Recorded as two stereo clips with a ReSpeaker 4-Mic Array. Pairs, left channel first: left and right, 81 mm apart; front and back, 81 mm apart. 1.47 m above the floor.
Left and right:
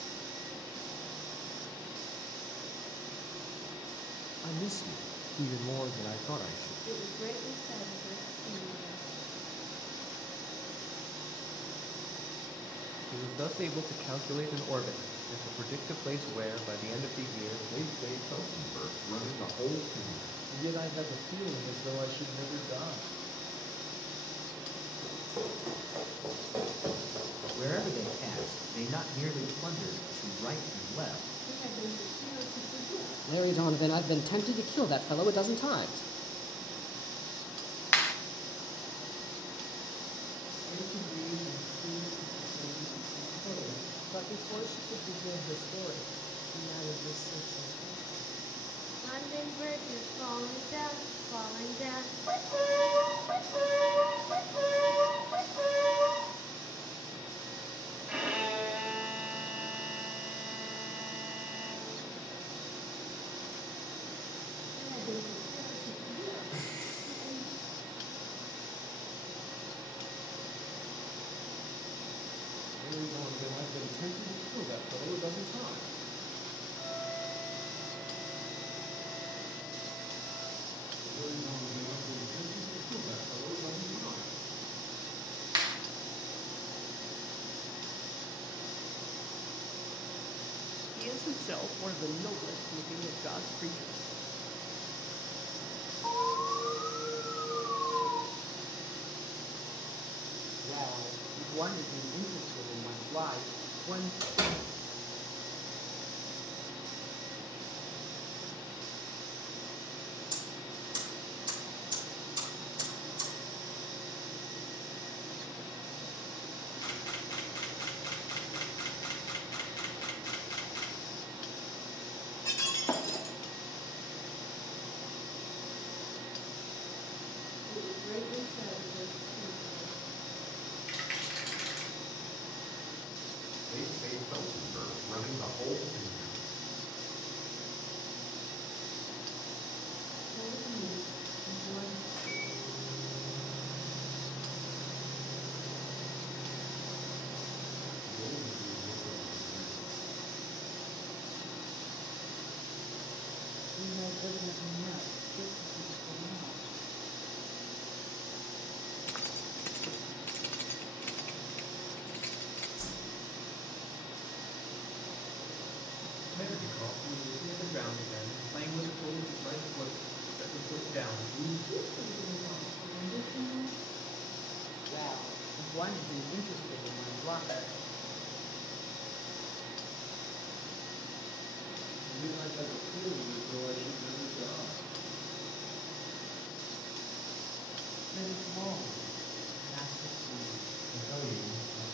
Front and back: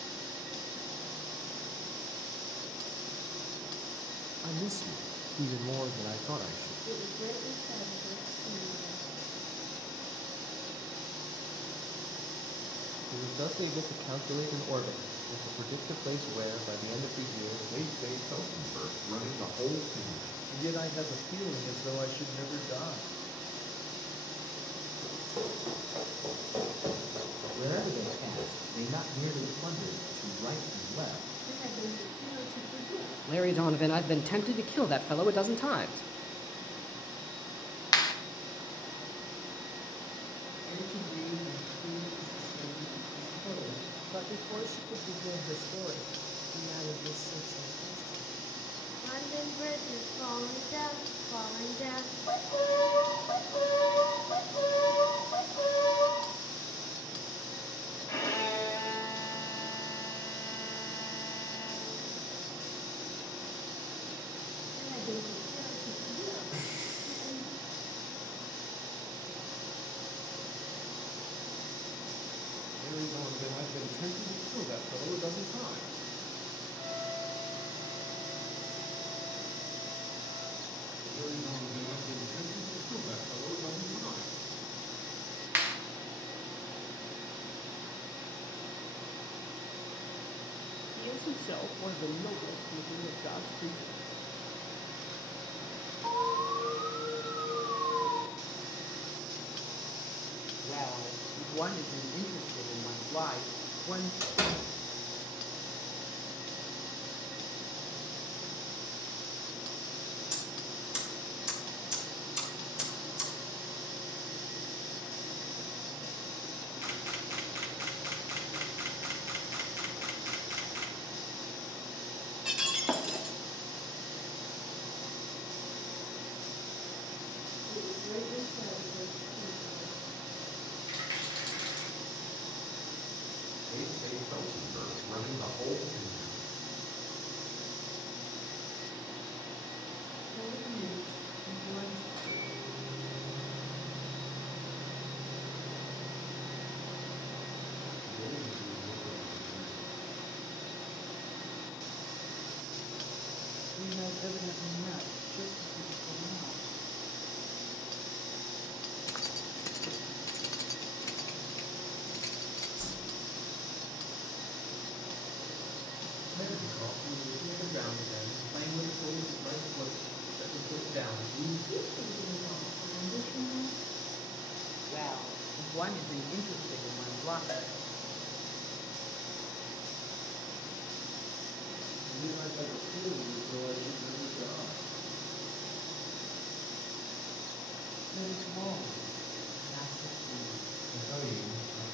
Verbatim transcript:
I miss you even more than I thought I should. It was greatly pleasant seeing you. He was thus able to calculate an orbit and to predict a place where, by the end of the year, they'd say Felsenburgh running the whole thing. And yet I have a feeling as though I should never die. Wherever they passed, they not merely plundered to right and left. They had been prepared to forget. Larry Donovan, I've been tempted to kill that fellow a dozen times. But before she could begin her story, he added this senseless question. London Bridge is falling down, falling down. I've been tempted to kill that fellow a dozen times. Very long that I've been tempted to kill that fellow a dozen times. He is himself one of the noblest looking of God's creatures. Well, if one isn't interested in one's life, one... It was greatly pleasant. They say Felsenburgh running the whole thing. We had evidently met just as we were going out. Meredith was looking at the ground again, playing with the toe of his right foot, set the foot down. Were you thinking about ambushing them? Well, if one isn't interested in one's life. And yet I have a feeling as though I should never die. Then it's long. That's the thing. I tell you,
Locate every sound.
4.4 s a man speaking: 135° left, 0.6 m
6.8 s a woman speaking: 165° left, 1.0 m
13.1 s a man speaking: 165° right, 0.9 m
17.7 s a man speaking: 125° left, 1.2 m
20.5 s a man speaking: 55° right, 1.0 m
25.0 s running footsteps: 130° right, 3 m; by 28.5 s 160° right, 5 m
27.6 s a man speaking: 175° left, 1.5 m
31.5 s a woman speaking: 125° left, 2.5 m
33.3 s a man speaking: 75° left, 0.5 m
37.9 s a clap: 30° left, 1.0 m
40.6 s a woman speaking: 80° left, 2.5 m
44.1 s a woman speaking: 130° left, 0.7 m
49.0 s singing: 5° right, 1.0 m
52.3 s a violin: 10° right, 0.8 m
58.1 s a violin: 25° right, 1.7 m
64.8 s a woman speaking: 120° right, 1.4 m
66.5 s breathing: 130° left, 2.5 m
72.8 s a man speaking: 125° right, 1.3 m
76.8 s a flute: 170° left, 1.4 m
81.1 s a man speaking: 105° right, 2.5 m
85.5 s a clap: 115° right, 1.6 m
91.0 s a man speaking: 5° left, 0.8 m
96.0 s an alarm: straight behind, 2.5 m
100.6 s a woman speaking: 60° right, 1.1 m
104.2 s a door slam: 125° right, 2.5 m
110.3 s ticking: 100° right, 3.5 m
116.8 s a camera shutter: 125° left, 1.7 m
122.5 s breaking glass: 105° left, 1.1 m
127.7 s a woman speaking: 170° left, 5 m
130.9 s a rattle: straight behind, 5 m
133.7 s a man speaking: 160° right, 3.5 m
140.3 s a woman speaking: 90° left, 1.7 m
142.1 s a microwave: 160° left, 1.7 m
148.1 s a man speaking: 160° right, 3 m
153.8 s a woman speaking: 95° right, 1.3 m
159.1 s keys jangling: 35° left, 0.6 m
162.8 s a whoosh: 140° left, 4 m
166.3 s a man speaking: 150° left, 3 m
171.7 s a woman speaking: 60° right, 2.5 m
174.9 s a woman speaking: 65° left, 1.2 m
177.5 s a cowbell: 55° left, 1.1 m
182.1 s a man speaking: 175° left, 6 m
188.1 s a woman speaking: 20° left, 1.9 m
190.9 s a man speaking: 75° left, 2.5 m